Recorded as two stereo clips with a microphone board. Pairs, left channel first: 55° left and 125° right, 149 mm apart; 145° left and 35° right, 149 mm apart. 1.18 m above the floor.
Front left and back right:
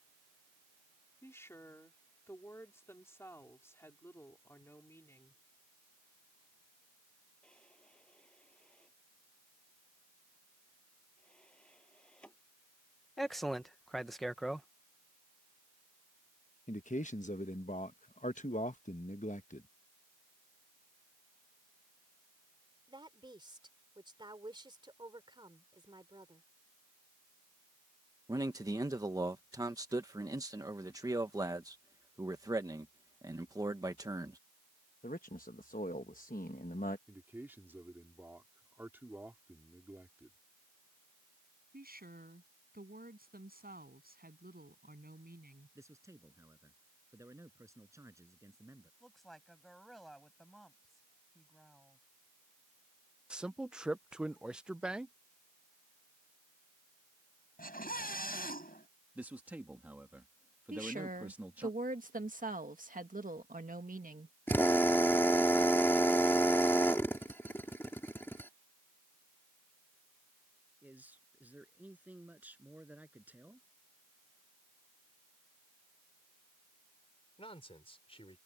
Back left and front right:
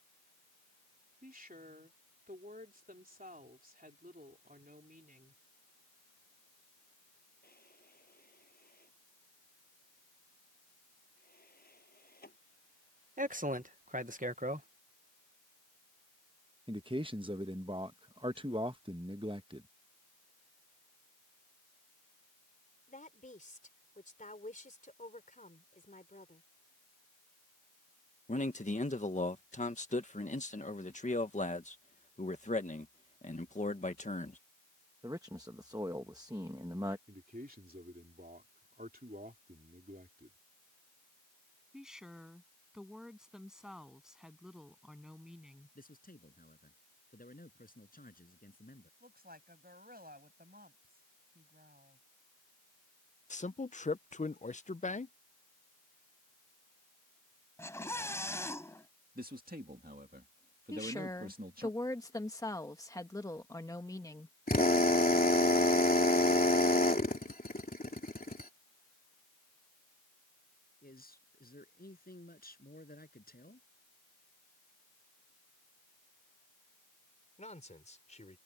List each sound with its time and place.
1.2 s a woman speaking: 20° right
7.4 s a drawer: 140° left
13.2 s a man speaking: 35° right
16.7 s a man speaking: 20° left
22.9 s a woman speaking: 175° left
28.3 s a man speaking: 170° left
35.0 s a man speaking: 30° left
37.1 s a man speaking: 50° right
41.7 s a woman speaking: 120° right
45.8 s a man speaking: 165° left
49.0 s a woman speaking: 35° right
53.3 s a man speaking: 150° left
57.6 s a scream: 70° left
59.1 s a man speaking: 45° right
60.7 s a woman speaking: 150° right
64.5 s a drill: 130° left
70.8 s a man speaking: 155° left
77.4 s a man speaking: 105° left